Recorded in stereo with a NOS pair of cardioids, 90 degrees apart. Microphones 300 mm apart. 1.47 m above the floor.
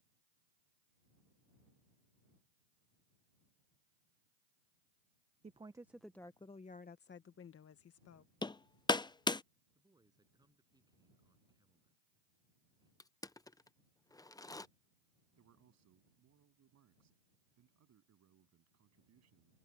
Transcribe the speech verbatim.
He pointed to the dark little yard outside the window as he spoke. The boys had come to peek on Camelman. There were also moral remarks and other irrelevant contributions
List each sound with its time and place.
5.4 s a woman speaking: 20° right; by 8.3 s 60° left
8.4 s hammering: 15° left
9.8 s a man speaking: 15° right
13.0 s crushing: 10° left
15.4 s a man speaking: 60° right